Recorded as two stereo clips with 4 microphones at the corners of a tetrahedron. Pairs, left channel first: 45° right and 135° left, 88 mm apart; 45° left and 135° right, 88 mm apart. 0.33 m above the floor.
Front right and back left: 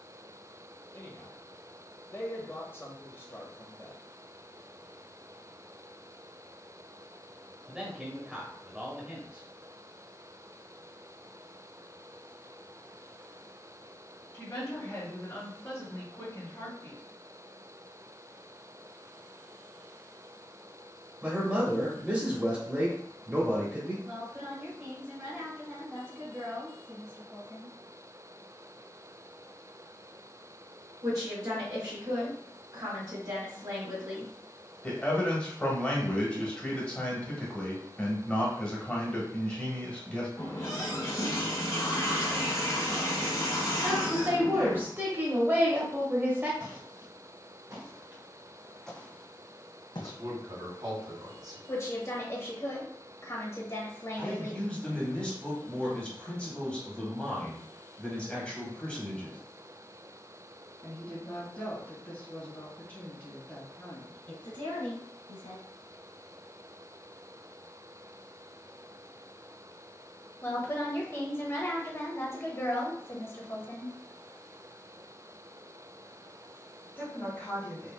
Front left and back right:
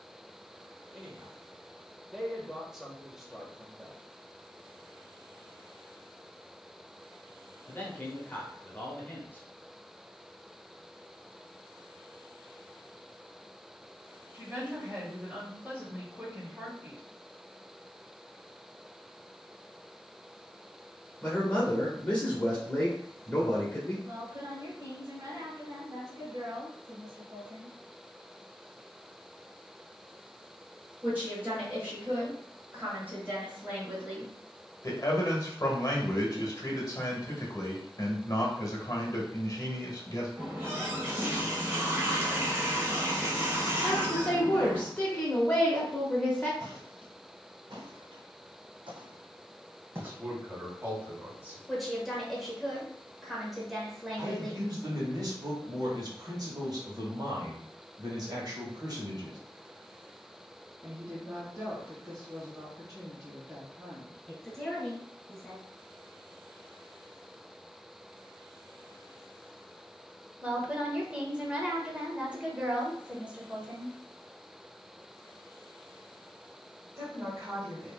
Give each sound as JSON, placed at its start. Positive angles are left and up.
{"t": 0.9, "sound": "a man speaking", "azimuth_deg": -55, "distance_m": 0.9}
{"t": 7.7, "sound": "a man speaking", "azimuth_deg": 70, "distance_m": 0.9}
{"t": 14.3, "sound": "a woman speaking", "azimuth_deg": -85, "distance_m": 1.8}
{"t": 21.2, "sound": "a man speaking", "azimuth_deg": 80, "distance_m": 1.0}
{"t": 24.1, "sound": "a woman speaking", "azimuth_deg": -145, "distance_m": 1.6}
{"t": 31.0, "sound": "a woman speaking", "azimuth_deg": 155, "distance_m": 1.7}
{"t": 34.8, "sound": "a man speaking", "azimuth_deg": 25, "distance_m": 1.2}
{"t": 40.4, "sound": "a running tap", "azimuth_deg": -80, "distance_m": 1.2}
{"t": 43.8, "sound": "a woman speaking", "azimuth_deg": 95, "distance_m": 0.9}
{"t": 46.6, "sound": "footsteps", "azimuth_deg": -175, "distance_m": 2.0}
{"t": 50.0, "sound": "a man speaking", "azimuth_deg": 165, "distance_m": 1.9}
{"t": 51.7, "sound": "a woman speaking", "azimuth_deg": -45, "distance_m": 0.9}
{"t": 54.2, "sound": "a man speaking", "azimuth_deg": -120, "distance_m": 1.5}
{"t": 60.8, "sound": "a woman speaking", "azimuth_deg": -105, "distance_m": 1.5}
{"t": 64.3, "sound": "a woman speaking", "azimuth_deg": 130, "distance_m": 2.0}
{"t": 70.4, "sound": "a woman speaking", "azimuth_deg": -70, "distance_m": 0.9}
{"t": 77.0, "sound": "a woman speaking", "azimuth_deg": -100, "distance_m": 1.8}